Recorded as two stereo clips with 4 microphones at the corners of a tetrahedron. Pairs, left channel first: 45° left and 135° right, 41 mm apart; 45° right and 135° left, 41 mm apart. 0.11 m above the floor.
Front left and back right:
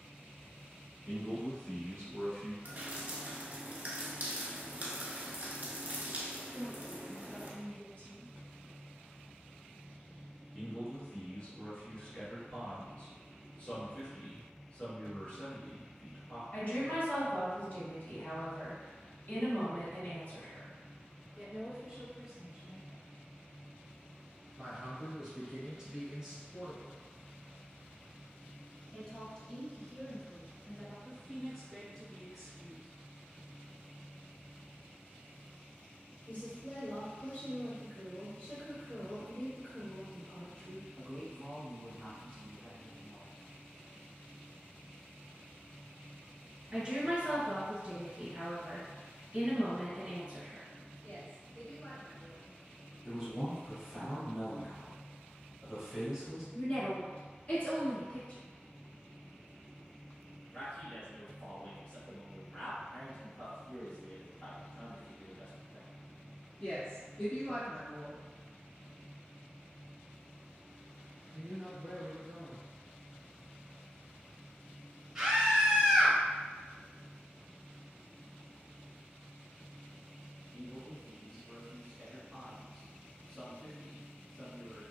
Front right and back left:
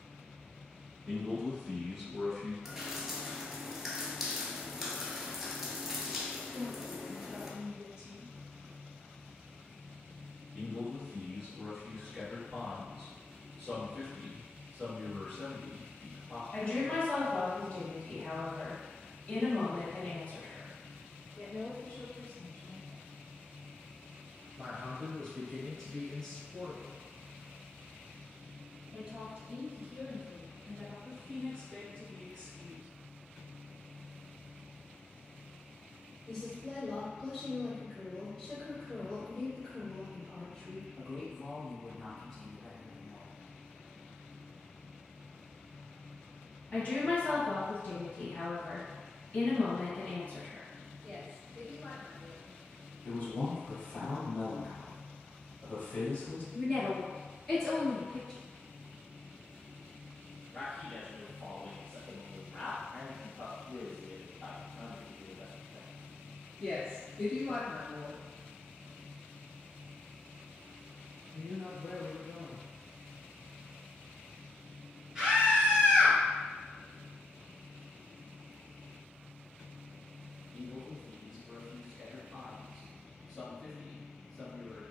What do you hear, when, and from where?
1.1 s a man speaking: 50° left, 1.2 m
2.6 s dripping: 150° right, 0.6 m
6.5 s a woman speaking: 75° left, 1.7 m
10.5 s a man speaking: 50° left, 1.8 m
16.5 s a woman speaking: 20° left, 2.0 m
21.4 s a woman speaking: 70° right, 1.5 m
24.6 s a man speaking: 90° right, 1.3 m
28.9 s a woman speaking: 105° left, 1.3 m
31.0 s a woman speaking: 45° right, 1.5 m
36.3 s a woman speaking: 35° left, 2.0 m
41.0 s a man speaking: 55° left, 1.2 m
46.7 s a woman speaking: 70° right, 1.7 m
51.0 s a woman speaking: 60° left, 1.8 m
53.0 s a man speaking: 55° right, 1.4 m
56.5 s a woman speaking: 35° left, 1.4 m
60.5 s a man speaking: 5° left, 1.8 m
66.6 s a woman speaking: straight ahead, 1.9 m
71.3 s a man speaking: 115° right, 1.2 m
75.2 s a scream: 170° left, 1.8 m
80.5 s a man speaking: 35° left, 1.1 m